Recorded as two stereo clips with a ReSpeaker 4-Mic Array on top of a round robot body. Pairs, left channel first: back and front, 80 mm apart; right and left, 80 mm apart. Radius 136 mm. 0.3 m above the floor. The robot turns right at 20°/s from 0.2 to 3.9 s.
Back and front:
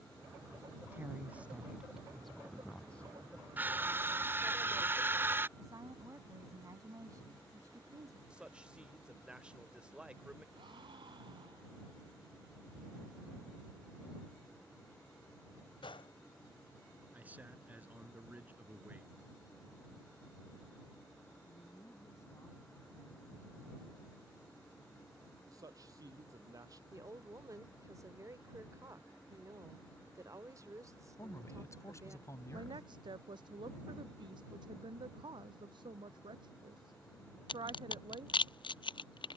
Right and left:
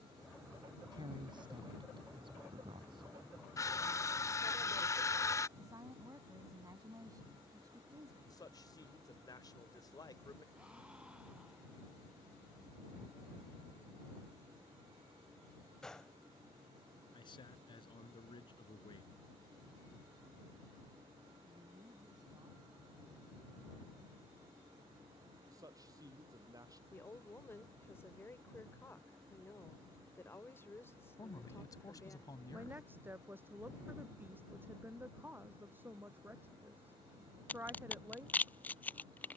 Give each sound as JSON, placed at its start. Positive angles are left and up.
{"t": 0.9, "sound": "a woman speaking", "azimuth_deg": 65}
{"t": 3.6, "sound": "crushing", "azimuth_deg": -60}
{"t": 5.6, "sound": "a woman speaking", "azimuth_deg": 45}
{"t": 8.3, "sound": "a man speaking", "azimuth_deg": -75}
{"t": 10.6, "sound": "a gasp", "azimuth_deg": 10}
{"t": 15.8, "sound": "a gunshot", "azimuth_deg": -175}
{"t": 17.1, "sound": "a man speaking", "azimuth_deg": -70}
{"t": 21.5, "sound": "a man speaking", "azimuth_deg": 125}
{"t": 25.5, "sound": "a man speaking", "azimuth_deg": 45}
{"t": 26.9, "sound": "a woman speaking", "azimuth_deg": -35}
{"t": 31.2, "sound": "a man speaking", "azimuth_deg": -130}
{"t": 32.5, "sound": "a woman speaking", "azimuth_deg": 25}
{"t": 37.5, "sound": "a crack", "azimuth_deg": -160}